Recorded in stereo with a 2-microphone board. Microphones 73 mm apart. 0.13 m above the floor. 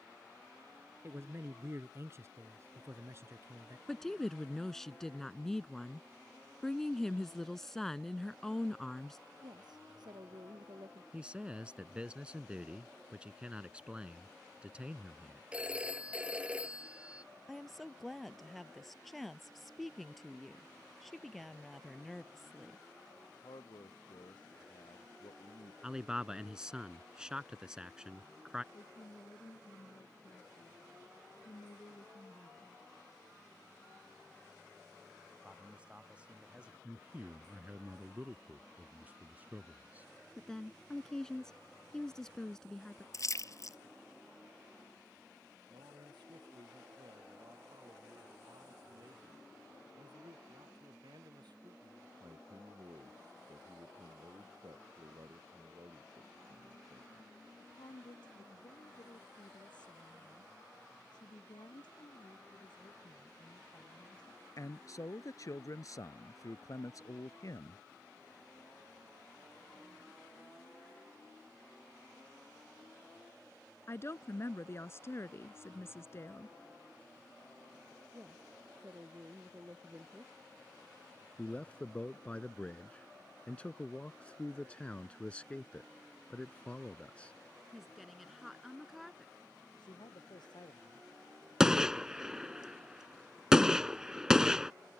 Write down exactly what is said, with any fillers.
It was many weary, anxious days before the messenger came back. But David would know she did not need one, bringing him his little son in her own arms. Yes, said Owain with a look of... He says that business and duty, which he cannot explain, detain him here. I am so glad to have this chance of speaking to you, she began rather nervously. Hard work, sir. What we need. Ali Baba and his son, shocked at this action, cried. And here I had not a little hope of useful discoveries. But then, on occasions, he was disposed to be hyper... And so the children sung through Clement's old hymn. I don't remember the austerity, said Missus Dale. Yes, said Owain with a look of interest. We left the boat by the bridge and took a walk through the town to escape it, but it followed us. He's getting it hot on the carpet. She had the first sight of him.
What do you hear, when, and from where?
1.0 s a man speaking: 40° right (ahead or behind)
3.9 s a woman speaking: 5° left (ahead or behind)
9.4 s a woman speaking: 75° right (ahead or behind)
11.1 s a man speaking: 15° right (ahead or behind)
15.5 s a phone ringing: 15° right (ahead or behind)
17.5 s a woman speaking: centre (ahead or behind)
23.4 s a man speaking: 80° left
25.8 s a man speaking: 10° right (ahead or behind)
28.7 s a woman speaking: 60° left (ahead or behind)
35.4 s a man speaking: 15° right (ahead or behind)
36.8 s a man speaking: 20° right (ahead or behind)
40.4 s a woman speaking: 10° left (ahead or behind)
43.1 s a splash: 45° left (ahead or behind)
45.7 s a man speaking: 70° right (ahead or behind)
52.2 s a man speaking: 60° right (ahead or behind)
57.6 s a woman speaking: 80° left
64.6 s a man speaking: 50° left (ahead or behind)
73.9 s a woman speaking: 35° left (ahead or behind)
78.1 s a woman speaking: 30° right (ahead or behind)
81.4 s a man speaking: 15° left (ahead or behind)
87.7 s a woman speaking: centre (ahead or behind)
89.8 s a man speaking: 80° left
91.6 s a gunshot: 10° right (ahead or behind)